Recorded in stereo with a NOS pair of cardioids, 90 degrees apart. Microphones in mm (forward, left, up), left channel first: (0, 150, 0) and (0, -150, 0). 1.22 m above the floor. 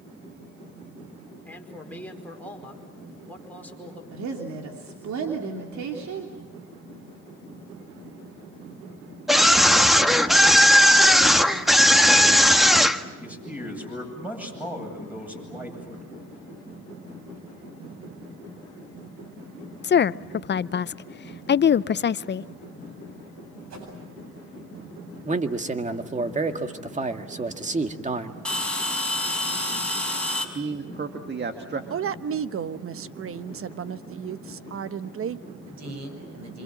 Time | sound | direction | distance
1.4 | a man speaking | 5° left | 5 m
4.1 | a woman speaking | 70° right | 3 m
9.3 | a scream | straight ahead | 1.7 m
13.2 | a man speaking | 5° right | 9 m
19.8 | a woman speaking | 35° left | 0.6 m
23.7 | a whoosh | 65° right | 9 m
25.2 | a man speaking | 25° right | 1.9 m
28.4 | a bell | 5° left | 5.5 m
30.6 | a man speaking | 35° right | 1.7 m
31.9 | a woman speaking | 45° right | 1.1 m
35.7 | a man speaking | 65° right | 6.5 m